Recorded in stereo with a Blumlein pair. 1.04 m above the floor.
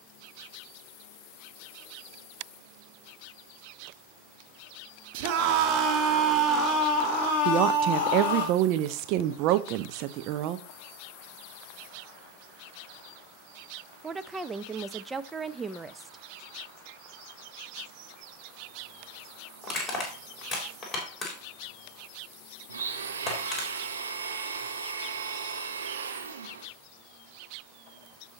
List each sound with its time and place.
5.1 s a scream: 45° right, 1.5 m; by 8.4 s 35° left, 2 m
7.5 s a woman speaking: 40° right, 0.6 m
14.0 s a woman speaking: 10° right, 0.6 m
19.6 s crushing: 10° left, 3.5 m
22.7 s a blender: 70° right, 1.5 m